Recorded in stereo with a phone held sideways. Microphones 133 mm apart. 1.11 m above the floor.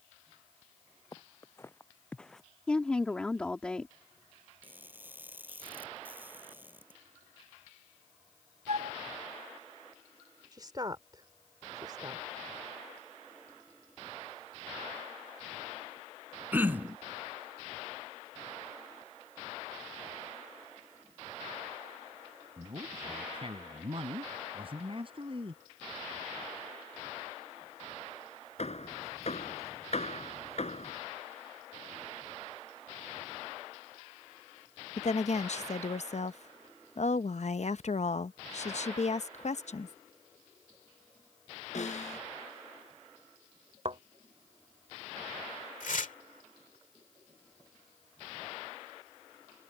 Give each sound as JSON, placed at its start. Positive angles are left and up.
{"t": 1.1, "sound": "footsteps", "side_deg": 30}
{"t": 2.7, "sound": "a woman speaking", "side_deg": 10}
{"t": 4.6, "sound": "crushing", "side_deg": -15}
{"t": 8.7, "sound": "a flute", "side_deg": -60}
{"t": 10.5, "sound": "a woman speaking", "side_deg": -30}
{"t": 16.5, "sound": "throat clearing", "side_deg": -15}
{"t": 22.6, "sound": "a man speaking", "side_deg": -40}
{"t": 28.6, "sound": "hammering", "side_deg": 55}
{"t": 35.0, "sound": "a woman speaking", "side_deg": 60}
{"t": 41.8, "sound": "a snare drum", "side_deg": 60}
{"t": 43.9, "sound": "a thud", "side_deg": -50}
{"t": 45.8, "sound": "tearing paper", "side_deg": 75}